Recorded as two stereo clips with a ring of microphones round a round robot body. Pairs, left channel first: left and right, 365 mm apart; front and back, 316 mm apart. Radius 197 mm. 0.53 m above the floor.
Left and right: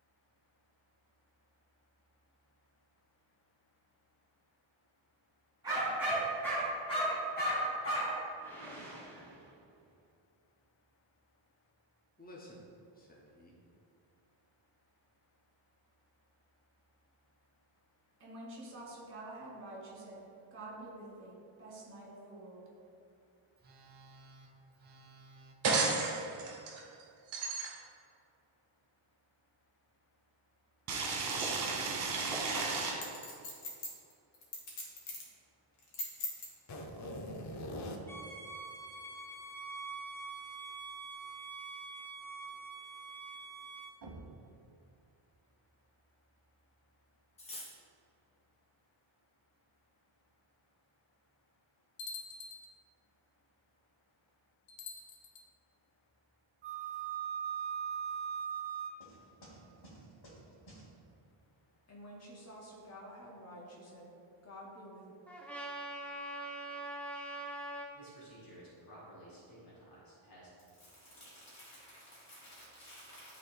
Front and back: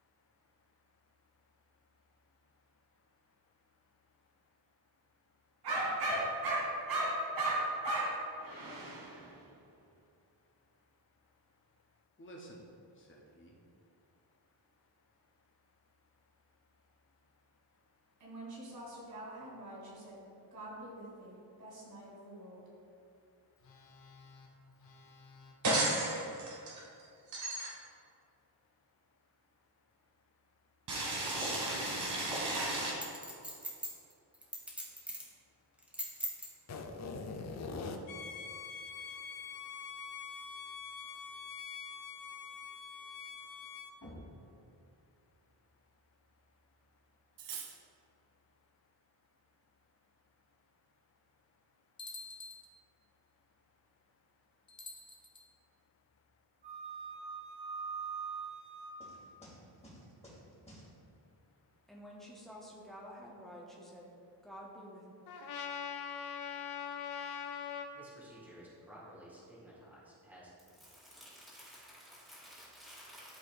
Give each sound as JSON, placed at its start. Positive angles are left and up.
{"t": 5.6, "sound": "a dog barking", "azimuth_deg": -170, "distance_m": 2.0}
{"t": 8.4, "sound": "a whoosh", "azimuth_deg": 175, "distance_m": 1.4}
{"t": 12.2, "sound": "a man speaking", "azimuth_deg": 35, "distance_m": 0.9}
{"t": 18.2, "sound": "a woman speaking", "azimuth_deg": -145, "distance_m": 2.5}
{"t": 23.6, "sound": "a phone buzzing", "azimuth_deg": -25, "distance_m": 0.8}
{"t": 25.6, "sound": "breaking glass", "azimuth_deg": -145, "distance_m": 1.5}
{"t": 30.9, "sound": "boiling", "azimuth_deg": -140, "distance_m": 1.9}
{"t": 33.0, "sound": "a clink", "azimuth_deg": 95, "distance_m": 1.8}
{"t": 36.7, "sound": "a zipper", "azimuth_deg": 45, "distance_m": 0.6}
{"t": 38.1, "sound": "a violin", "azimuth_deg": 5, "distance_m": 0.5}
{"t": 44.0, "sound": "a thud", "azimuth_deg": -50, "distance_m": 0.9}
{"t": 47.4, "sound": "cutlery clinking", "azimuth_deg": 165, "distance_m": 0.8}
{"t": 52.0, "sound": "a bell", "azimuth_deg": 75, "distance_m": 0.8}
{"t": 56.6, "sound": "a flute", "azimuth_deg": -75, "distance_m": 0.5}
{"t": 59.0, "sound": "knocking", "azimuth_deg": 70, "distance_m": 2.0}
{"t": 61.9, "sound": "a woman speaking", "azimuth_deg": 90, "distance_m": 1.1}
{"t": 65.3, "sound": "a trumpet", "azimuth_deg": 5, "distance_m": 0.6}
{"t": 68.0, "sound": "a man speaking", "azimuth_deg": 95, "distance_m": 1.9}
{"t": 70.6, "sound": "crumpling", "azimuth_deg": 90, "distance_m": 2.5}